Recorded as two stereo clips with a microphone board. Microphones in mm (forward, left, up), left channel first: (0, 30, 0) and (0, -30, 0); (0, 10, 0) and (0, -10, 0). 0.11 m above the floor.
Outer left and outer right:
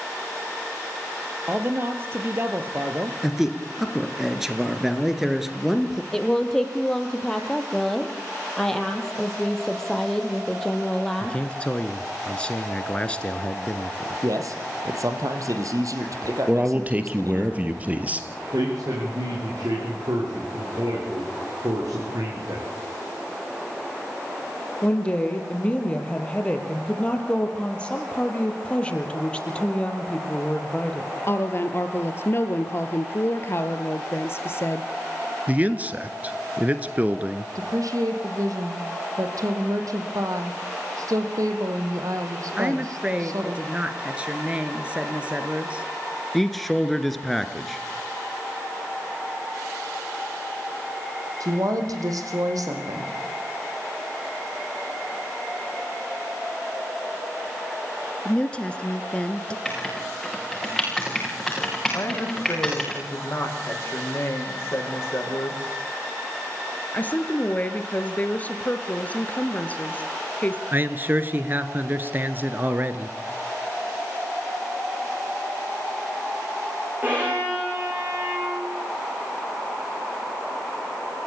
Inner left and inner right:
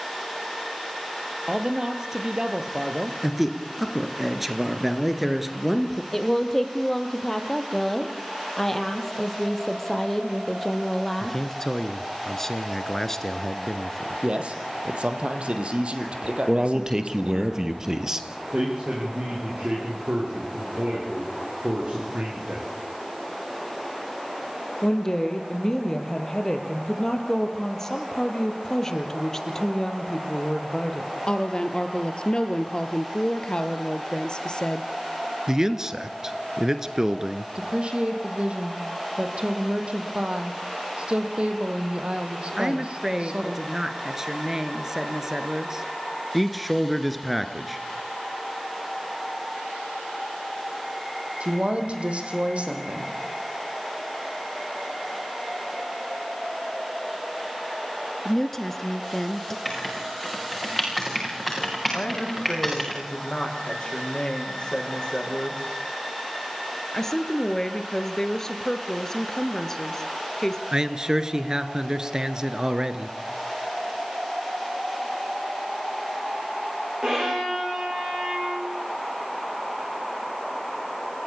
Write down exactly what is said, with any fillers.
Bald enough to be double, Fargo. At the upper edge of our valley, there is one pl- It won't take you long to pack up, will it? I asked as we subsided with a general laugh. I came to tell you I'm staying at Glassdale Head Dinner Fort. Yes, but sometimes it is easier to pick up... Or I will take you wherever you please. Fates had indeed been shaping perfect and collected for a supreme death. One day, Amelia had a headache and could not go upon some party of pleasure to which the two young people were invited. Otto Van Arkelitz, no one called him fool or coward, Lord Granske said. The insect, in its building, appreciate the vision, but till the merchant buy, still fable in the Isle of Sun. I am afraid I did not catch your name, said Miss Edwards. Each shouldered his package. He wanted to destroy something. The New Testament, then. I'm afraid I did not catch your name, said Miss Edwards. I sent them away because they were superfluous encumbrances. Case- I am sure she half understands it already.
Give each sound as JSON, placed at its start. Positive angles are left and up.
{"t": 1.5, "sound": "a man speaking", "side_deg": -35, "distance_m": 2.5}
{"t": 3.2, "sound": "a man speaking", "side_deg": -5, "distance_m": 2.0}
{"t": 6.1, "sound": "a woman speaking", "side_deg": 10, "distance_m": 3.0}
{"t": 11.2, "sound": "a man speaking", "side_deg": 20, "distance_m": 1.5}
{"t": 14.2, "sound": "a man speaking", "side_deg": -65, "distance_m": 3.0}
{"t": 16.5, "sound": "a man speaking", "side_deg": -25, "distance_m": 2.0}
{"t": 18.5, "sound": "a man speaking", "side_deg": -75, "distance_m": 6.5}
{"t": 24.8, "sound": "a woman speaking", "side_deg": 20, "distance_m": 3.5}
{"t": 31.3, "sound": "a woman speaking", "side_deg": 40, "distance_m": 2.0}
{"t": 35.5, "sound": "a man speaking", "side_deg": -25, "distance_m": 1.1}
{"t": 37.5, "sound": "a woman speaking", "side_deg": -65, "distance_m": 3.0}
{"t": 42.6, "sound": "a woman speaking", "side_deg": -20, "distance_m": 1.7}
{"t": 46.3, "sound": "a man speaking", "side_deg": 0, "distance_m": 1.4}
{"t": 51.4, "sound": "a woman speaking", "side_deg": -70, "distance_m": 5.0}
{"t": 58.2, "sound": "a woman speaking", "side_deg": 20, "distance_m": 1.2}
{"t": 59.6, "sound": "writing", "side_deg": 0, "distance_m": 6.5}
{"t": 61.9, "sound": "a woman speaking", "side_deg": 40, "distance_m": 7.5}
{"t": 66.9, "sound": "a woman speaking", "side_deg": 25, "distance_m": 1.8}
{"t": 70.7, "sound": "a man speaking", "side_deg": -35, "distance_m": 1.5}
{"t": 77.0, "sound": "a violin", "side_deg": -30, "distance_m": 8.5}